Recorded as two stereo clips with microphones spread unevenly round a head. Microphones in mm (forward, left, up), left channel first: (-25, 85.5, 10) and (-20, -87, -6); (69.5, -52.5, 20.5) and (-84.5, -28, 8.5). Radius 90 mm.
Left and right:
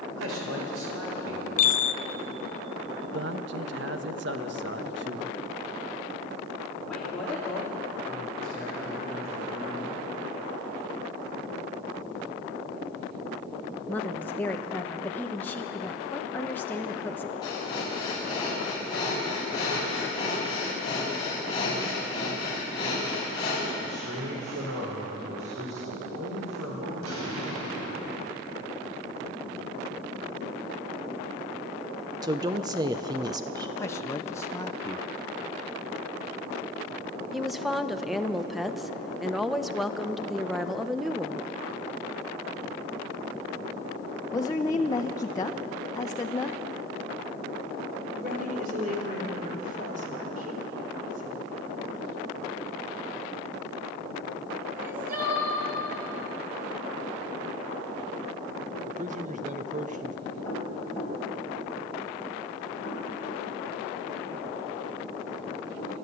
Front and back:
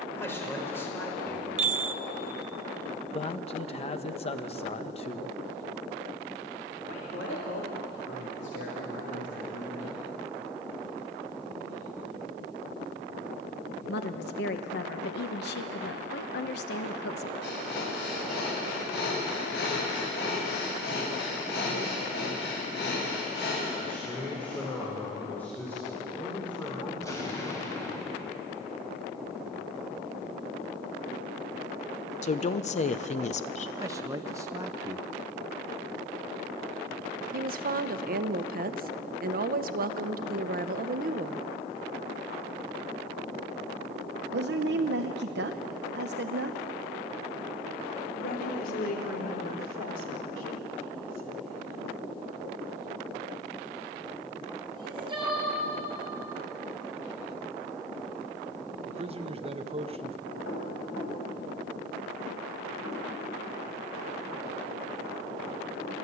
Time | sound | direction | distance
0.2 | a man speaking | 85° right | 5 m
1.6 | a chime | 130° left | 0.6 m
3.1 | a man speaking | 60° right | 1.1 m
6.9 | a man speaking | 5° left | 3 m
13.9 | a woman speaking | 10° left | 1.2 m
17.4 | breathing | 25° left | 7.5 m
23.8 | a man speaking | 85° right | 4.5 m
26.9 | an explosion | 80° right | 5.5 m
32.2 | a woman speaking | 35° right | 0.7 m
33.8 | a man speaking | 155° left | 0.5 m
37.3 | a woman speaking | 175° right | 0.9 m
44.3 | a woman speaking | 165° left | 0.6 m
48.1 | a woman speaking | 40° right | 3.5 m
54.7 | crying | 130° right | 5 m
58.9 | a man speaking | 135° right | 1.0 m
60.3 | knocking | 15° left | 5.5 m